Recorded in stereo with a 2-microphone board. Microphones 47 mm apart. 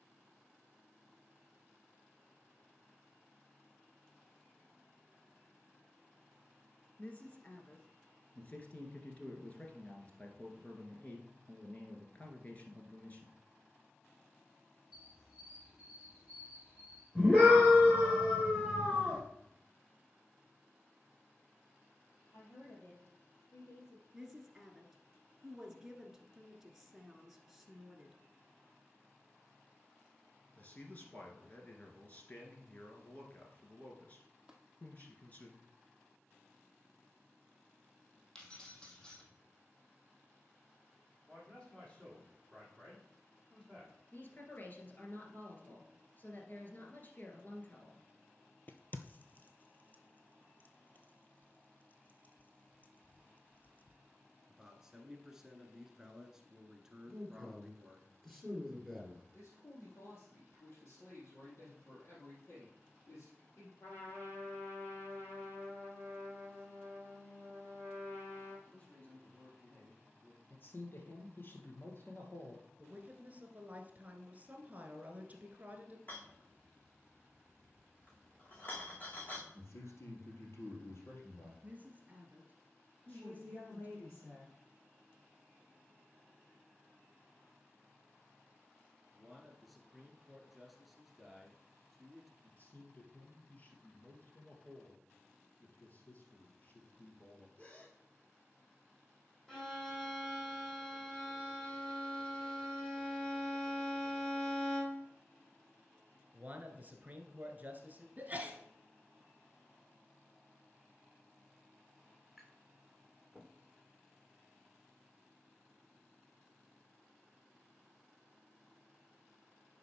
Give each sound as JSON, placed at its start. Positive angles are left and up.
{"t": 7.0, "sound": "a woman speaking", "side_deg": 30, "distance_m": 1.4}
{"t": 8.3, "sound": "a man speaking", "side_deg": 30, "distance_m": 1.7}
{"t": 14.9, "sound": "a squeak", "side_deg": -10, "distance_m": 5.0}
{"t": 17.1, "sound": "a scream", "side_deg": -5, "distance_m": 3.5}
{"t": 22.3, "sound": "a woman speaking", "side_deg": 60, "distance_m": 3.0}
{"t": 24.1, "sound": "a woman speaking", "side_deg": -5, "distance_m": 1.4}
{"t": 30.6, "sound": "a man speaking", "side_deg": 30, "distance_m": 1.7}
{"t": 34.5, "sound": "tapping", "side_deg": -15, "distance_m": 1.2}
{"t": 38.4, "sound": "keys jangling", "side_deg": 15, "distance_m": 2.5}
{"t": 41.3, "sound": "a man speaking", "side_deg": 20, "distance_m": 4.0}
{"t": 44.1, "sound": "a woman speaking", "side_deg": 35, "distance_m": 2.0}
{"t": 48.7, "sound": "a crack", "side_deg": 40, "distance_m": 0.7}
{"t": 54.5, "sound": "a man speaking", "side_deg": -10, "distance_m": 1.1}
{"t": 57.1, "sound": "a man speaking", "side_deg": 5, "distance_m": 2.5}
{"t": 59.3, "sound": "a man speaking", "side_deg": 55, "distance_m": 3.0}
{"t": 63.8, "sound": "a trumpet", "side_deg": 40, "distance_m": 3.0}
{"t": 68.7, "sound": "a man speaking", "side_deg": 20, "distance_m": 3.0}
{"t": 70.5, "sound": "a man speaking", "side_deg": 45, "distance_m": 2.5}
{"t": 72.8, "sound": "a woman speaking", "side_deg": -35, "distance_m": 1.3}
{"t": 76.1, "sound": "a rattle", "side_deg": 40, "distance_m": 4.5}
{"t": 79.5, "sound": "a man speaking", "side_deg": 60, "distance_m": 3.0}
{"t": 81.6, "sound": "a woman speaking", "side_deg": -35, "distance_m": 1.6}
{"t": 83.1, "sound": "a woman speaking", "side_deg": 25, "distance_m": 4.0}
{"t": 89.1, "sound": "a man speaking", "side_deg": -5, "distance_m": 1.6}
{"t": 92.4, "sound": "a man speaking", "side_deg": 35, "distance_m": 2.5}
{"t": 97.6, "sound": "a gasp", "side_deg": 25, "distance_m": 2.0}
{"t": 99.5, "sound": "a violin", "side_deg": 15, "distance_m": 3.0}
{"t": 106.3, "sound": "a man speaking", "side_deg": -35, "distance_m": 1.3}
{"t": 108.2, "sound": "a sneeze", "side_deg": -30, "distance_m": 1.6}
{"t": 112.4, "sound": "tapping", "side_deg": 5, "distance_m": 3.0}